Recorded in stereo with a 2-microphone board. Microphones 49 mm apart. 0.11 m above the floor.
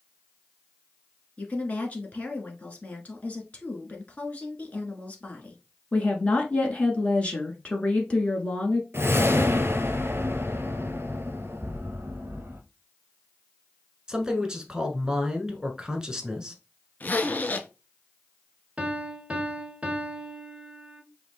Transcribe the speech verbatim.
You can imagine the periwinkle's mantle as a tube enclosing the animal's body. We have not yet had leisure to read through your long... Something which is called mind or consciousness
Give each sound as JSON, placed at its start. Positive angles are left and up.
{"t": 1.4, "sound": "a woman speaking", "side_deg": 30, "distance_m": 1.3}
{"t": 5.9, "sound": "a woman speaking", "side_deg": 25, "distance_m": 1.3}
{"t": 8.9, "sound": "a whoosh", "side_deg": -50, "distance_m": 0.6}
{"t": 14.1, "sound": "a man speaking", "side_deg": -15, "distance_m": 1.1}
{"t": 17.0, "sound": "a zipper", "side_deg": 35, "distance_m": 0.6}
{"t": 18.8, "sound": "a piano", "side_deg": -20, "distance_m": 0.9}